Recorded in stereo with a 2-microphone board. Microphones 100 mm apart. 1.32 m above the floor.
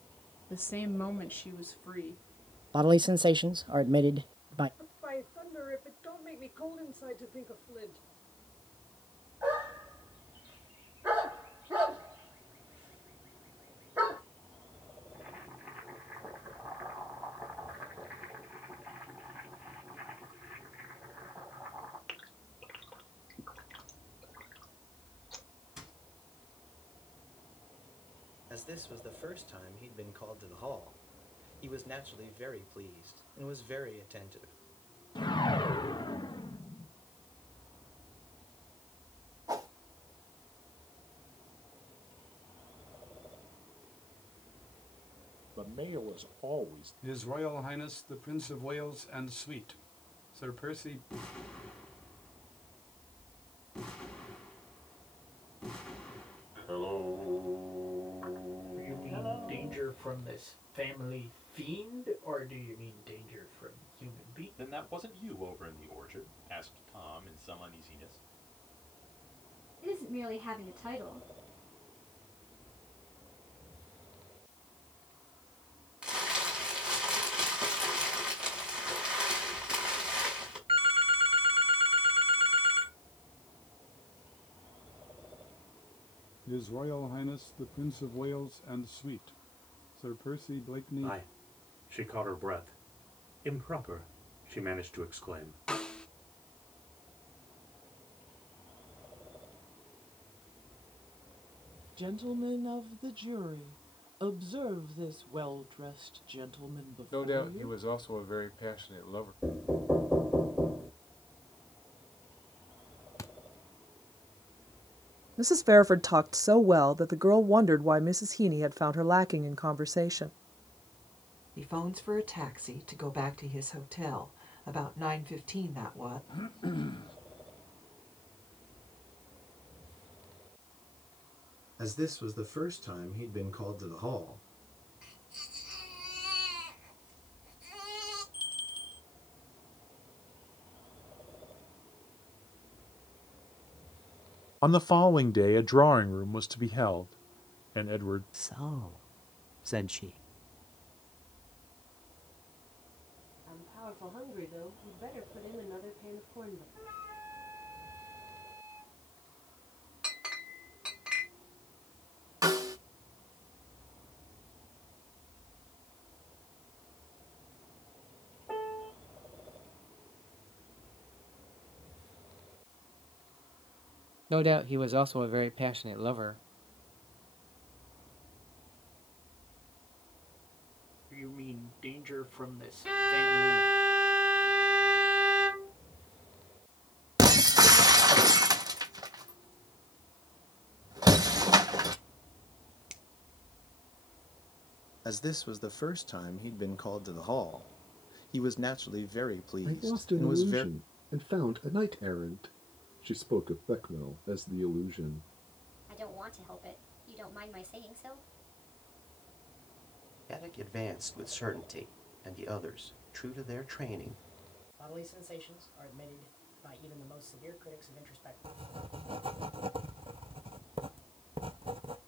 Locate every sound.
0.5 s a woman speaking: 25° left (ahead or behind), 1.7 m; by 2.2 s 15° left (ahead or behind), 3.5 m
2.7 s a man speaking: 55° right (ahead or behind), 0.6 m
4.8 s a woman speaking: 10° left (ahead or behind), 4.5 m
9.4 s a dog barking: 20° right (ahead or behind), 5.5 m
15.1 s boiling: 15° right (ahead or behind), 4 m
22.1 s a gasp: centre (ahead or behind), 3 m
25.8 s a squeak: 5° right (ahead or behind), 8 m
28.5 s a man speaking: 15° right (ahead or behind), 3 m
35.1 s a whoosh: 50° left (ahead or behind), 0.9 m
39.5 s a whoosh: 40° right (ahead or behind), 1.4 m
45.6 s a man speaking: 65° right (ahead or behind), 1.3 m
47.0 s a man speaking: 10° left (ahead or behind), 3.5 m
51.1 s an explosion: 5° left (ahead or behind), 3 m
56.5 s singing: 5° left (ahead or behind), 4.5 m
58.8 s a man speaking: centre (ahead or behind), 5 m
64.6 s a man speaking: 5° right (ahead or behind), 8.5 m
69.8 s a woman speaking: 10° right (ahead or behind), 5.5 m
76.0 s crumpling: 10° right (ahead or behind), 5.5 m
80.7 s a phone ringing: 80° right, 1.4 m
86.5 s a man speaking: 45° left (ahead or behind), 0.9 m
91.0 s a man speaking: 20° right (ahead or behind), 6 m
95.7 s a snare drum: 10° left (ahead or behind), 0.8 m
102.0 s a woman speaking: 60° right (ahead or behind), 1.4 m
107.1 s a man speaking: 50° left (ahead or behind), 2.0 m
109.4 s knocking: 5° right (ahead or behind), 4 m
113.2 s a thud: 35° left (ahead or behind), 0.8 m
115.4 s a woman speaking: 40° right (ahead or behind), 0.5 m
121.6 s a woman speaking: 15° right (ahead or behind), 4.5 m
126.3 s throat clearing: 55° left (ahead or behind), 0.9 m
131.8 s a man speaking: 30° right (ahead or behind), 5.5 m
135.0 s a baby crying: 10° right (ahead or behind), 8 m
138.3 s a bell: 60° left (ahead or behind), 1.1 m
144.6 s a man speaking: 45° left (ahead or behind), 0.6 m
148.3 s a man speaking: 10° right (ahead or behind), 0.6 m
153.5 s a woman speaking: 20° right (ahead or behind), 4 m
156.8 s a flute: 25° right (ahead or behind), 8 m
160.0 s a clink: 10° right (ahead or behind), 3.5 m
162.4 s a snare drum: 35° right (ahead or behind), 1.1 m
168.5 s a piano: 5° left (ahead or behind), 1.9 m
174.3 s a man speaking: 75° right (ahead or behind), 0.6 m
181.1 s a man speaking: 5° left (ahead or behind), 3.5 m
182.8 s a violin: 10° right (ahead or behind), 0.9 m
187.2 s breaking glass: 40° right (ahead or behind), 0.8 m
192.9 s a finger snap: 10° right (ahead or behind), 1.2 m
195.1 s a man speaking: 45° left (ahead or behind), 0.8 m
199.7 s a man speaking: 60° right (ahead or behind), 1.4 m
205.9 s a woman speaking: 15° right (ahead or behind), 3.5 m
210.3 s a man speaking: centre (ahead or behind), 3 m
214.8 s a man speaking: 5° left (ahead or behind), 4 m
218.4 s writing: 75° right (ahead or behind), 1.0 m